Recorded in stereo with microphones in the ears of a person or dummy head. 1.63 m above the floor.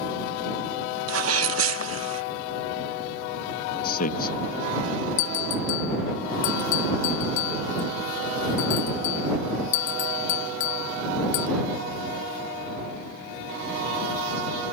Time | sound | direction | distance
1.1 | a sneeze | 85° right | ?
3.8 | a man speaking | 50° left (ahead or behind) | ?
5.2 | a bell | 70° left (ahead or behind) | ?